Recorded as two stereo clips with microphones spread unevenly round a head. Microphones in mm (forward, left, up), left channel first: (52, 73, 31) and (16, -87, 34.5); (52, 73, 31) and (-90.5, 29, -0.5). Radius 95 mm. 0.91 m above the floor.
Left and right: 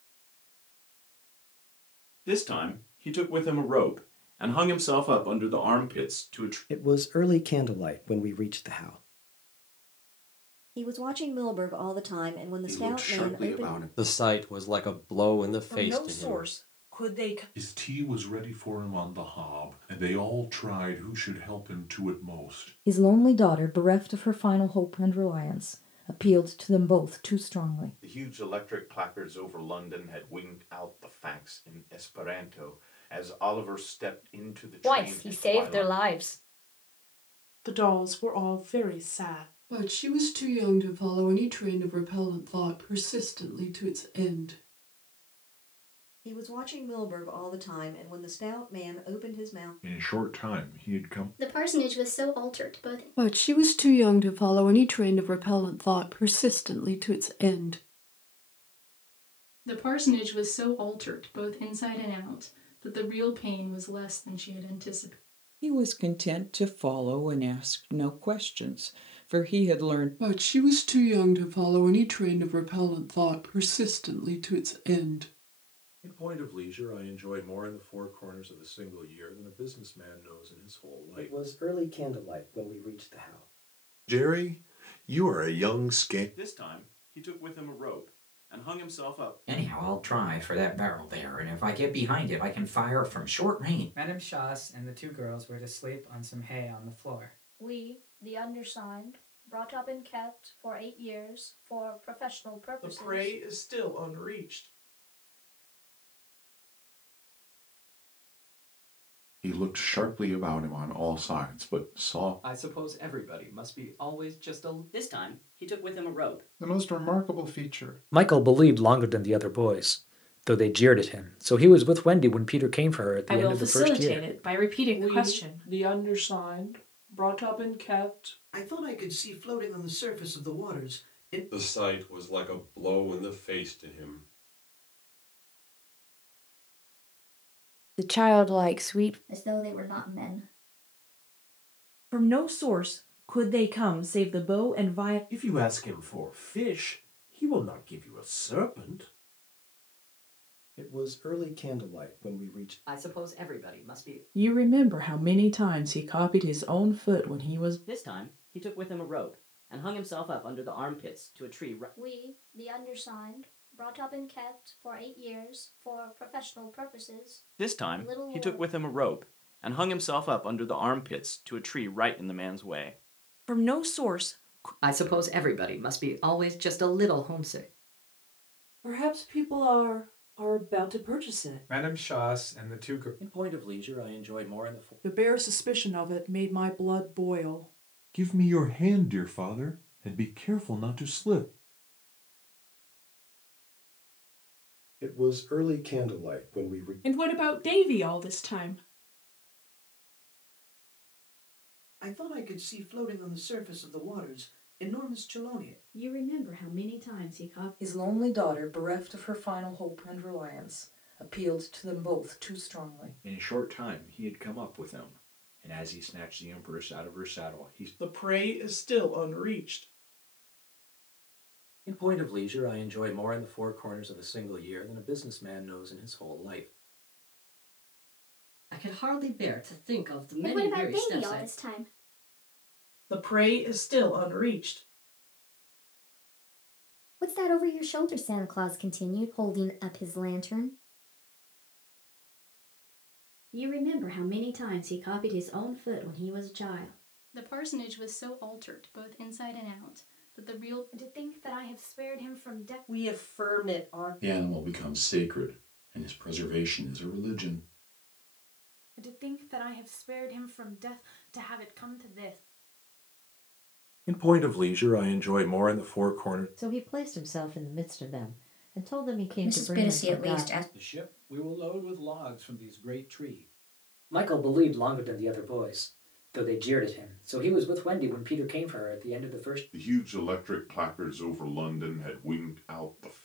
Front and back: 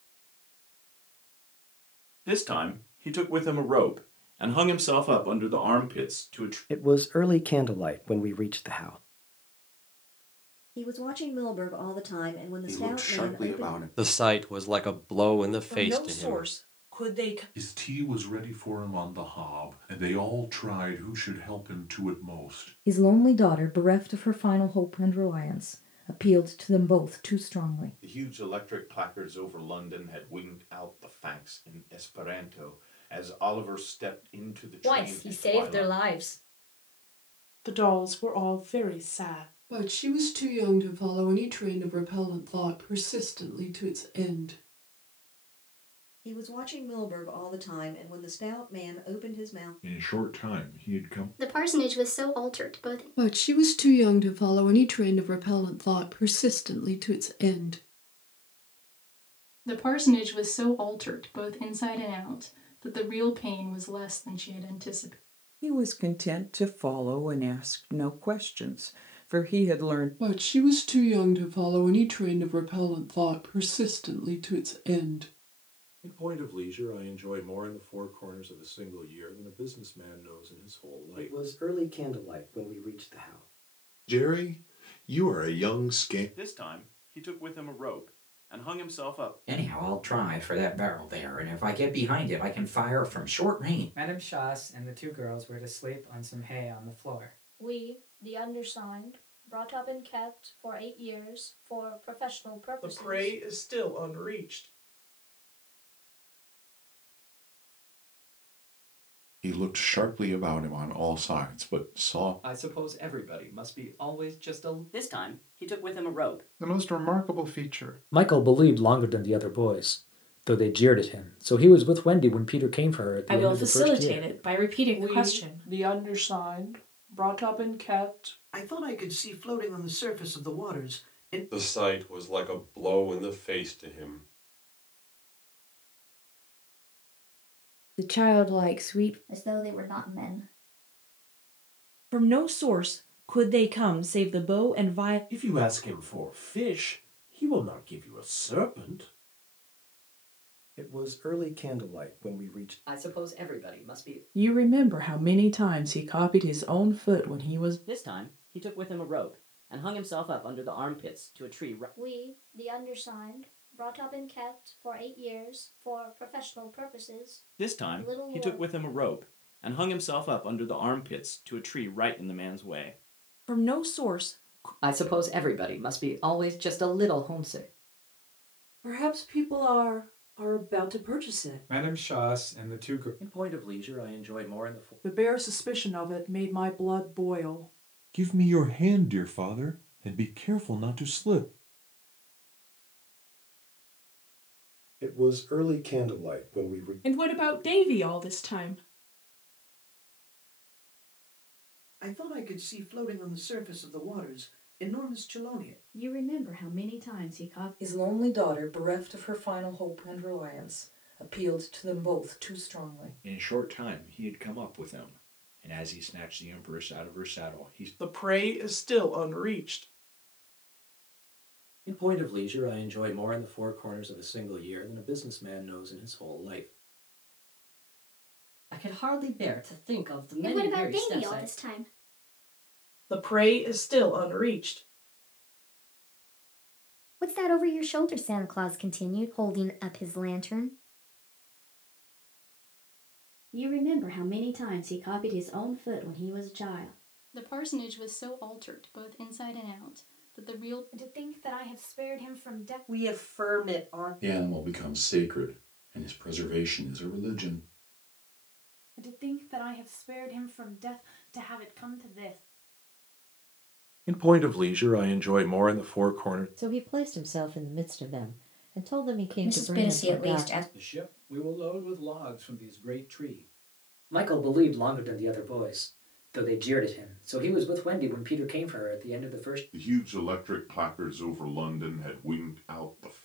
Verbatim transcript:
This time, he took with him a rope and hung himself up under the armpits to a tree. It was early candlelight when we reached the house. He was watching Milburgh all the time, and when the he stout looked sharply man opened... about him. The sight was like a blow in the From face no to him. Source could they... His tea was ready for him on the hob, and they all tried who should help him to it most. His lonely daughter, bereft of her final hope and reliance, appealed to them both too strongly. The huge electric placards over London had winged out the facts in Esperanto as Oliver stepped into the train. Twice he saved twilight. Their lives. The dolls were all very sad. But she was too young to follow any train of repellent thought persistently to its end. He was watching Milburgh all the time, and when the stout man opened his mouth... In a short time, he had come... The parsonage was so altered, but... But she was too young to follow any train of repellent thought persistently to its end. The parsonage was so altered, both inside and out, that the real pain was less than she had anticipated. He was content to follow and ask no questions, for he had learned... But she was too young to follow any train of repellent thought persistently to its end. In point of leisure, I enjoy more in the four corners of a single year than a businessman knows in his whole life. It was early candlelight when we reached the house. Jerry, you are a young scamp. This time, he took with him a rope and hung himself up. Anyhow, I'll try for that barrel there, and if I get behind it, I can fire from short range. Madame Chasse and the two girls were to sleep on some hay on the floor. We, the undersigned, brought up and kept for eight years for professional purposes. The prey is still unreached. He looked sharply about him on all sides, but saw... I suppose everybody must be always just a... This time, he took with him a rope. The most remarkable feature. Michael believed longer than the other boys, though they jeered at him. So he was with Wendy when Peter came for her at the I end of the first year. I will facilitate it by repeating the we, question. The undersigned, brought up and kept... I thought I could see floating on the surface of the waters. It... The sight was like a blow in the face to him. The childlike sweet, as though they were not men. From no source could they come save the bow and vial. If you ask him for fish, he will not give you a serpent. It was early candlelight when we reached... I suppose everybody must be... You remember how many times he copied his own foot when he was... This time, he took with him a rope and hung himself up under the armpits to a tree. We, the undersigned, brought up and kept for eight years for professional purposes. This time, he took with him a rope and hung himself up under the armpits to a tree right in the man's way. From no source... I suppose everybody must be always just a little homesick. Perhaps people are are about to purchase it. Madame Chasse and the two girls... In point of leisure, I enjoy more in the... The bare suspicion of it made my blood boil. Give me your hand, dear father, and be careful not to slip. It was early candlelight when we re- And what about Davy all this time? I thought I could see floating on the surface of the waters enormous chelonia. You remember how many times he caught his lonely daughter, bereft of her final hope and reliance, appealed to them both too strongly. In a short time, he had come up with them, and as he snatched the Empress out of her saddle, he... The prey is still unreached. In point of leisure, I enjoy more in the four corners of a single year than a businessman knows in his whole life. I can hardly bear to think of the many years... And what about Davy all this time? The prey is still unreached. What's that over your shoulder? Santa Claus continued, holding up his lantern. You remember how many times he copied his own foot when he was a child. The parsonage was so altered, both inside and out, that the real... And to think that I have spared him from death. We affirm it on... The animal becomes sacred, and his preservation is a religion. And to think that I have spared him from death, to have it come to this. In point of leisure, I enjoy more in the four corners. So he placed himself in the midst of them, and told them he came Missus to bring Binnessy them at least as... The ship we will load with logs from these great trees. Michael believed longer than the other boys, though they jeered at him. So he was with Wendy when Peter came for her at the end of the first... The huge electric placards over London had winged out the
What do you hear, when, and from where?
2.3 s a man speaking: 120° left, 2.0 m; by 6.6 s 120° right, 1.6 m
6.7 s a man speaking: 105° left, 0.5 m
10.8 s a woman speaking: 45° right, 0.6 m
12.7 s a man speaking: 90° left, 1.4 m
14.0 s a man speaking: 130° left, 0.6 m
15.7 s a woman speaking: 155° left, 3.5 m
17.6 s a man speaking: 150° right, 1.6 m
22.9 s a woman speaking: 25° left, 0.5 m
28.0 s a man speaking: 165° left, 3 m
34.8 s a woman speaking: 5° right, 1.2 m
37.6 s a woman speaking: 60° left, 1.2 m
39.7 s a woman speaking: 140° right, 2.5 m
46.2 s a woman speaking: 55° left, 1.4 m
49.8 s a man speaking: 5° left, 0.7 m
51.4 s a woman speaking: 115° left, 3 m
53.2 s a woman speaking: straight ahead, 0.7 m
59.7 s a woman speaking: 90° left, 2.5 m
65.6 s a woman speaking: 120° right, 0.5 m
70.2 s a woman speaking: 110° right, 0.7 m
76.0 s a man speaking: 160° left, 2.5 m
81.2 s a man speaking: 120° left, 2.5 m
84.1 s a man speaking: 40° right, 1.0 m
86.4 s a man speaking: 100° left, 1.6 m
89.5 s a man speaking: 135° right, 2 m
94.0 s a man speaking: 135° right, 1.6 m
97.6 s a woman speaking: 155° left, 3.5 m
102.8 s a woman speaking: 105° left, 3 m
109.4 s a man speaking: 175° left, 1.0 m
112.4 s a man speaking: 165° right, 1.7 m
114.9 s a man speaking: 95° left, 1.9 m
116.6 s a man speaking: 130° left, 1.2 m
118.1 s a man speaking: 15° right, 0.6 m
123.3 s a woman speaking: 170° left, 1.7 m
125.0 s a woman speaking: 135° left, 2.0 m
128.5 s a man speaking: 100° left, 3 m
131.5 s a man speaking: 110° left, 2.5 m
138.0 s a woman speaking: 15° right, 0.5 m
139.3 s a woman speaking: 115° right, 1.7 m
142.1 s a woman speaking: straight behind, 0.6 m
145.3 s a man speaking: 160° left, 3 m
150.8 s a man speaking: 135° left, 1.1 m
152.9 s a man speaking: 170° right, 3 m
154.3 s a woman speaking: 155° right, 0.7 m
157.9 s a man speaking: 160° left, 0.7 m
162.0 s a woman speaking: 165° left, 2.5 m
167.6 s a man speaking: 5° right, 0.6 m
173.5 s a woman speaking: 5° right, 0.5 m
174.8 s a man speaking: 110° right, 0.9 m
178.8 s a woman speaking: 160° right, 2.5 m
181.7 s a man speaking: 160° left, 2.5 m
183.2 s a man speaking: 95° right, 0.9 m
185.0 s a woman speaking: 80° right, 0.8 m
188.1 s a man speaking: 175° left, 0.6 m
195.0 s a man speaking: 175° left, 2.5 m
197.0 s a woman speaking: 60° left, 1.0 m
202.0 s a man speaking: 145° right, 2.5 m
205.9 s a woman speaking: 90° left, 2 m
207.8 s a woman speaking: 165° left, 3.5 m
213.2 s a man speaking: straight behind, 1.3 m
218.0 s a woman speaking: 115° left, 1.6 m
221.9 s a man speaking: 160° left, 3 m
228.7 s a man speaking: 120° right, 1.7 m
230.4 s a woman speaking: straight behind, 1.8 m
233.1 s a woman speaking: 85° left, 1.7 m
237.2 s a woman speaking: 115° left, 0.8 m
243.5 s a woman speaking: 125° right, 1.2 m
247.3 s a woman speaking: 75° left, 1.2 m
250.9 s a woman speaking: 175° left, 3 m
252.9 s a woman speaking: 140° left, 1.9 m
254.2 s a man speaking: 140° right, 2 m
259.0 s a woman speaking: 120° right, 1.1 m
264.1 s a man speaking: 140° left, 0.7 m
266.6 s a woman speaking: 160° left, 0.7 m
269.4 s a woman speaking: 65° left, 1.6 m
270.7 s a man speaking: 155° right, 1.7 m
274.1 s a man speaking: 165° right, 2.5 m
279.7 s a man speaking: 165° left, 1.3 m